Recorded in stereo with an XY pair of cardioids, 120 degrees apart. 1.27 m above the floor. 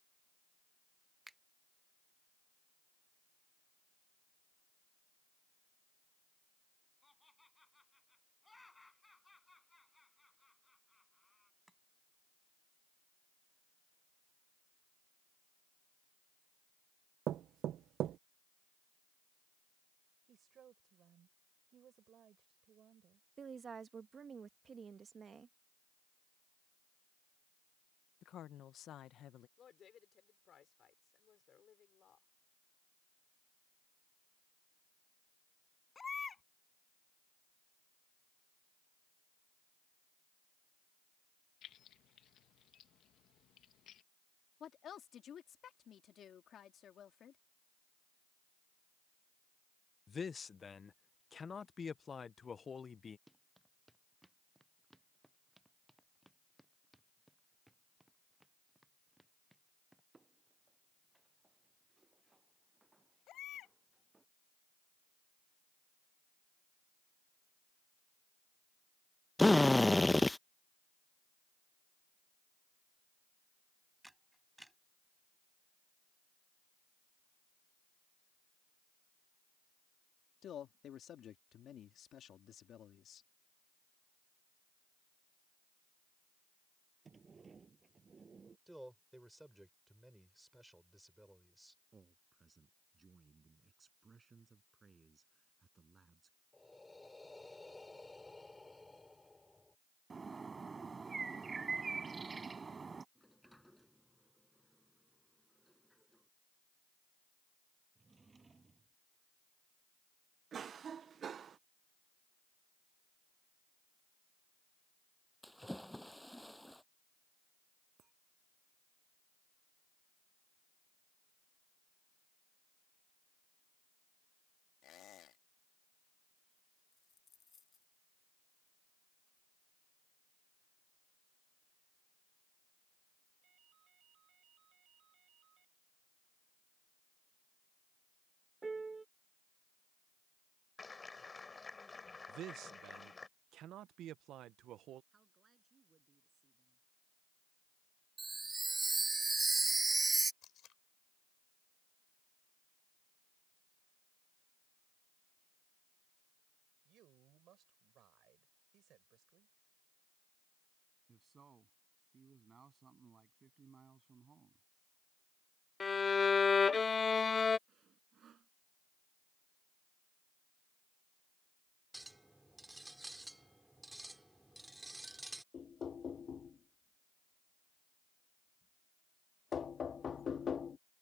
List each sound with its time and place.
1.3 s a finger snap: 10° right
7.0 s laughter: 15° left
11.7 s chopping: 5° right
17.3 s knocking: 65° right
20.3 s a woman speaking: 50° right
23.4 s a woman speaking: 35° right
28.2 s a woman speaking: 60° left
29.6 s a woman speaking: 45° left
36.0 s a baby crying: 25° left
41.6 s keys jangling: 60° left
44.6 s a woman speaking: 50° left
50.1 s a man speaking: 30° left
53.3 s running footsteps: 5° right
60.1 s footsteps: 15° right
63.3 s a baby crying: 70° left
69.4 s a drill: 10° left
74.0 s a camera shutter: 5° right
80.4 s a man speaking: 55° left
87.0 s a sliding door: 30° right
88.7 s a man speaking: 5° right
91.9 s a man speaking: 25° right
96.5 s breathing: 10° left
100.1 s a bird: 25° right
103.2 s a sliding door: straight ahead
108.0 s a drawer: 20° right
110.5 s a cough: 45° right
115.4 s a splash: straight ahead
118.0 s a clink: 50° right
124.8 s a squeak: 65° left
126.9 s a dropped coin: 35° left
133.4 s a ringtone: 60° right
138.6 s a piano: 20° right
140.8 s a clap: 20° left
142.3 s a man speaking: 65° right
145.1 s a woman speaking: 35° right
148.2 s a chime: 20° right
150.4 s tape being pulled: 60° left
156.8 s a man speaking: 65° right
161.1 s a man speaking: 35° right
165.8 s a violin: 25° left
167.7 s sawing: 50° right
171.9 s a clink: 10° right
175.5 s knocking: 40° left